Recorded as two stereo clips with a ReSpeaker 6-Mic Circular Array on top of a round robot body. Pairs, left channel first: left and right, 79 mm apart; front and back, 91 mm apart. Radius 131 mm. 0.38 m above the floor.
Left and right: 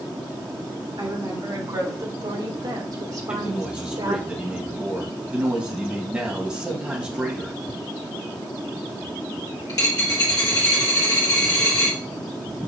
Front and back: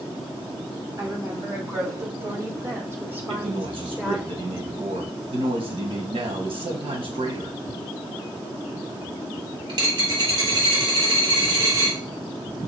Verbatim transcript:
I remember a growth authority fence with spines. If the noise was great that he made before, the noise that he made now was sometimes greater.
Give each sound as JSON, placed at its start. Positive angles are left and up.
{"t": 1.0, "sound": "a woman speaking", "azimuth_deg": -130, "distance_m": 4.0}
{"t": 3.3, "sound": "a man speaking", "azimuth_deg": -170, "distance_m": 3.0}
{"t": 9.7, "sound": "a dropped coin", "azimuth_deg": 145, "distance_m": 3.5}